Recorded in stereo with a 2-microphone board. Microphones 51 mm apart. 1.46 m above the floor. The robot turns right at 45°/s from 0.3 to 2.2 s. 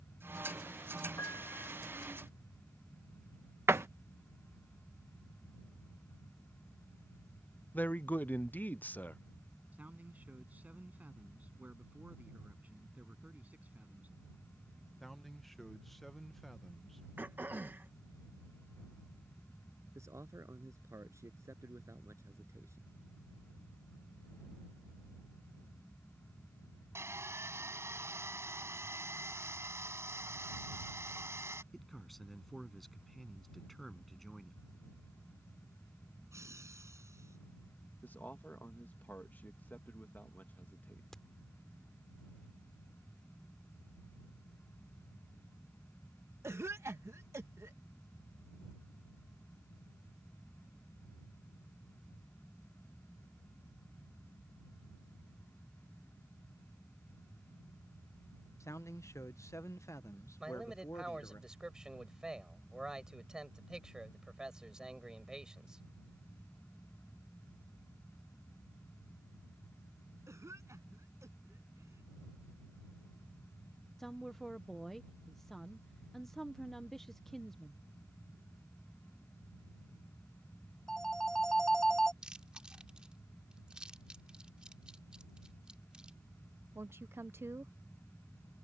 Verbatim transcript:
Very good indeed, sir. Soundings showed seven fathoms, where before the eruption there were thirty-six fathoms of water. Soundings showed seven fathoms. This offer on his part she accepted without much hesitation. Kit Carson and four of his companions determined to join him. This offer on his part she accepted without much hesitation. Soundings showed seven fathoms. My limited powers of description would fail, were I to attempt a picture of the professor's angry impatience. Some were for a boy, his son, and some for an ambitious kinsman. Won't you come too?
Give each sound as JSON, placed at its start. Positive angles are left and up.
{"t": 1.2, "sound": "a piano", "side_deg": 85}
{"t": 3.7, "sound": "a door slam", "side_deg": -60}
{"t": 7.7, "sound": "a man speaking", "side_deg": 35}
{"t": 9.7, "sound": "a man speaking", "side_deg": -30}
{"t": 15.0, "sound": "a man speaking", "side_deg": 5}
{"t": 17.2, "sound": "throat clearing", "side_deg": -40}
{"t": 19.9, "sound": "a man speaking", "side_deg": -75}
{"t": 26.9, "sound": "sawing", "side_deg": -65}
{"t": 31.7, "sound": "a man speaking", "side_deg": 5}
{"t": 36.3, "sound": "laughter", "side_deg": -80}
{"t": 38.0, "sound": "a man speaking", "side_deg": 40}
{"t": 41.1, "sound": "a crack", "side_deg": 10}
{"t": 46.4, "sound": "a cough", "side_deg": -65}
{"t": 58.6, "sound": "a man speaking", "side_deg": 80}
{"t": 60.4, "sound": "a man speaking", "side_deg": -15}
{"t": 70.3, "sound": "a cough", "side_deg": -75}
{"t": 74.0, "sound": "a woman speaking", "side_deg": 5}
{"t": 80.9, "sound": "a phone ringing", "side_deg": 10}
{"t": 82.2, "sound": "chewing", "side_deg": -20}
{"t": 86.8, "sound": "a woman speaking", "side_deg": -55}